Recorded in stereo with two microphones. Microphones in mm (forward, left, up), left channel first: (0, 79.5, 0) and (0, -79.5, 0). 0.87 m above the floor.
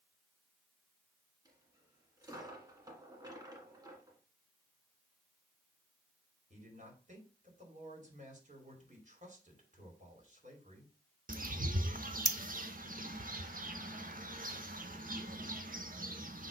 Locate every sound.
1.4 s a dropped coin: 25° right (ahead or behind), 1.7 m
6.5 s a man speaking: 50° right (ahead or behind), 2.5 m
11.3 s a bird: 60° right (ahead or behind), 0.8 m